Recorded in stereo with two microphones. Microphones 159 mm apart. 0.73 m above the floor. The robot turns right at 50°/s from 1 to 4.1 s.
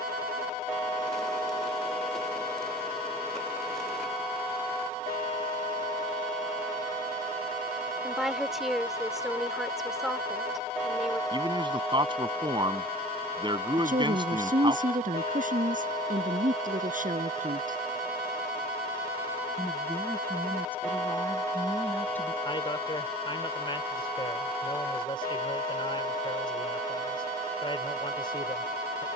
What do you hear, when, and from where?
8.0 s a woman speaking: centre (ahead or behind)
11.3 s a man speaking: 30° right (ahead or behind)
13.8 s a woman speaking: 60° right (ahead or behind)
19.6 s a woman speaking: 15° left (ahead or behind)
22.4 s a man speaking: 35° left (ahead or behind)